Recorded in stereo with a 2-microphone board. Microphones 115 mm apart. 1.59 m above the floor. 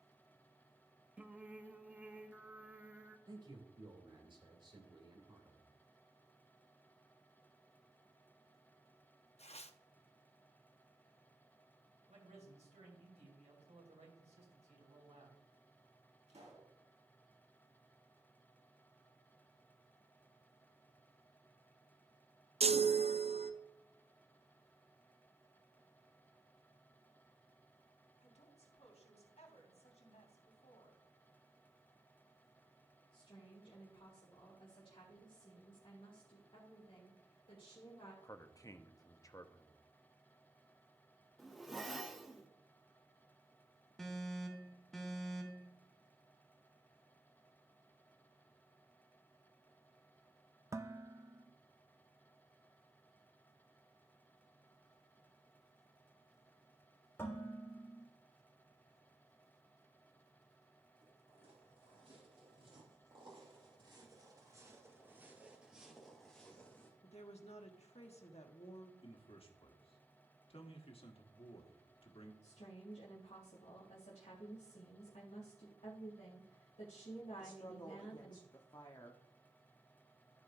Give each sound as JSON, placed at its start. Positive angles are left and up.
{"t": 1.2, "sound": "singing", "side_deg": -10, "distance_m": 0.7}
{"t": 3.3, "sound": "a man speaking", "side_deg": -45, "distance_m": 2.0}
{"t": 9.4, "sound": "tearing paper", "side_deg": 65, "distance_m": 0.6}
{"t": 12.1, "sound": "a man speaking", "side_deg": -80, "distance_m": 3.0}
{"t": 16.3, "sound": "a pop", "side_deg": -80, "distance_m": 4.0}
{"t": 22.6, "sound": "a chime", "side_deg": -65, "distance_m": 0.5}
{"t": 28.2, "sound": "a woman speaking", "side_deg": 90, "distance_m": 3.5}
{"t": 33.1, "sound": "a woman speaking", "side_deg": 50, "distance_m": 2.5}
{"t": 38.2, "sound": "a man speaking", "side_deg": 30, "distance_m": 0.7}
{"t": 41.4, "sound": "a zipper", "side_deg": 0, "distance_m": 1.1}
{"t": 44.0, "sound": "an alarm", "side_deg": 5, "distance_m": 1.3}
{"t": 50.7, "sound": "dishes clattering", "side_deg": -25, "distance_m": 0.6}
{"t": 57.2, "sound": "dishes clattering", "side_deg": 20, "distance_m": 3.0}
{"t": 61.0, "sound": "footsteps", "side_deg": -65, "distance_m": 4.0}
{"t": 67.0, "sound": "a woman speaking", "side_deg": 70, "distance_m": 1.3}
{"t": 69.0, "sound": "a man speaking", "side_deg": 55, "distance_m": 1.4}
{"t": 72.4, "sound": "a woman speaking", "side_deg": 80, "distance_m": 2.0}
{"t": 77.4, "sound": "a woman speaking", "side_deg": 35, "distance_m": 0.8}